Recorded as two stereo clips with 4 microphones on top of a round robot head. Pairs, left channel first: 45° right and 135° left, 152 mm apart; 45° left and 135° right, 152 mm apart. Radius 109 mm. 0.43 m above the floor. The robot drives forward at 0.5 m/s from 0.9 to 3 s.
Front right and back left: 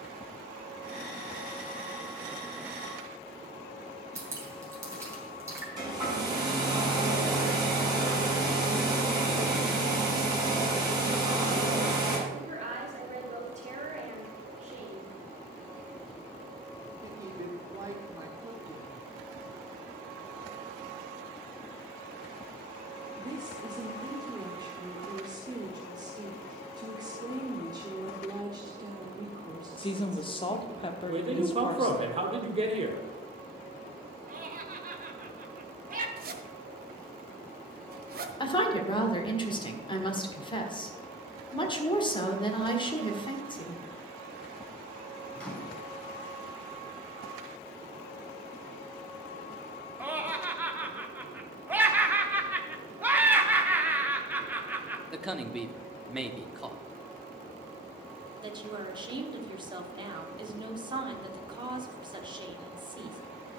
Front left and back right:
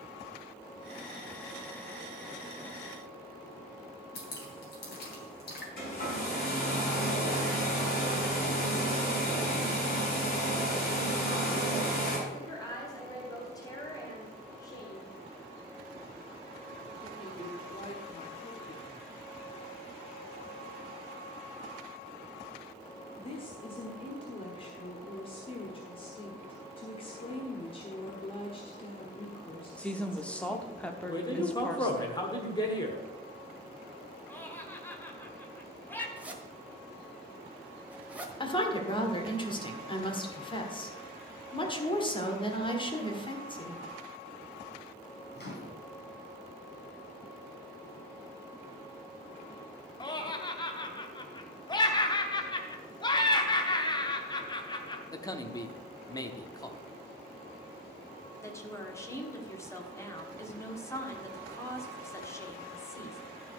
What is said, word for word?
Seasons with salt, pepper, Where did you come from and how did you get here? I find it rather interesting, I must confess. Much more so than I should have fancied. The cunning beaver may be caught. That you are ashamed of yourself now is no sign that the cause for such shame has ceased.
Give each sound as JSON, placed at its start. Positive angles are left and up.
{"t": 4.2, "sound": "dripping", "azimuth_deg": 65, "distance_m": 3.5}
{"t": 5.8, "sound": "a hair dryer", "azimuth_deg": 70, "distance_m": 5.0}
{"t": 12.3, "sound": "a woman speaking", "azimuth_deg": 105, "distance_m": 1.8}
{"t": 17.0, "sound": "a woman speaking", "azimuth_deg": 75, "distance_m": 1.4}
{"t": 23.2, "sound": "a woman speaking", "azimuth_deg": 80, "distance_m": 1.5}
{"t": 29.8, "sound": "a woman speaking", "azimuth_deg": -30, "distance_m": 0.8}
{"t": 31.1, "sound": "a man speaking", "azimuth_deg": 100, "distance_m": 1.5}
{"t": 34.3, "sound": "laughter", "azimuth_deg": 120, "distance_m": 1.8}
{"t": 36.2, "sound": "a zipper", "azimuth_deg": 145, "distance_m": 1.3}
{"t": 38.4, "sound": "a woman speaking", "azimuth_deg": 0, "distance_m": 1.8}
{"t": 45.4, "sound": "a microwave", "azimuth_deg": 40, "distance_m": 3.5}
{"t": 50.0, "sound": "laughter", "azimuth_deg": 70, "distance_m": 0.8}
{"t": 55.1, "sound": "a man speaking", "azimuth_deg": 55, "distance_m": 1.0}
{"t": 58.4, "sound": "a woman speaking", "azimuth_deg": 105, "distance_m": 1.6}